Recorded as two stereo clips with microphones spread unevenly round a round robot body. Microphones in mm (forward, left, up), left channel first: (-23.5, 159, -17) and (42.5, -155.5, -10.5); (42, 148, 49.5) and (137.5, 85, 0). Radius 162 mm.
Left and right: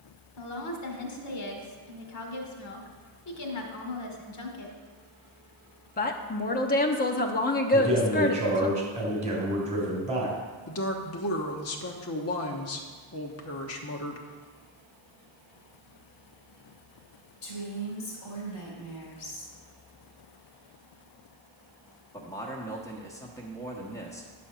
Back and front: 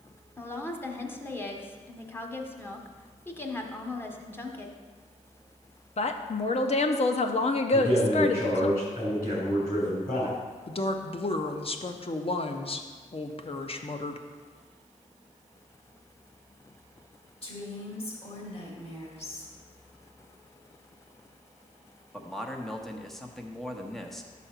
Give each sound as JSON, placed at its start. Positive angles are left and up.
{"t": 0.4, "sound": "a woman speaking", "azimuth_deg": 65, "distance_m": 1.6}
{"t": 6.0, "sound": "a woman speaking", "azimuth_deg": 135, "distance_m": 0.7}
{"t": 7.7, "sound": "a man speaking", "azimuth_deg": -150, "distance_m": 3.5}
{"t": 10.7, "sound": "a woman speaking", "azimuth_deg": 100, "distance_m": 1.0}
{"t": 17.4, "sound": "a woman speaking", "azimuth_deg": 100, "distance_m": 2.5}
{"t": 22.1, "sound": "a man speaking", "azimuth_deg": 30, "distance_m": 1.2}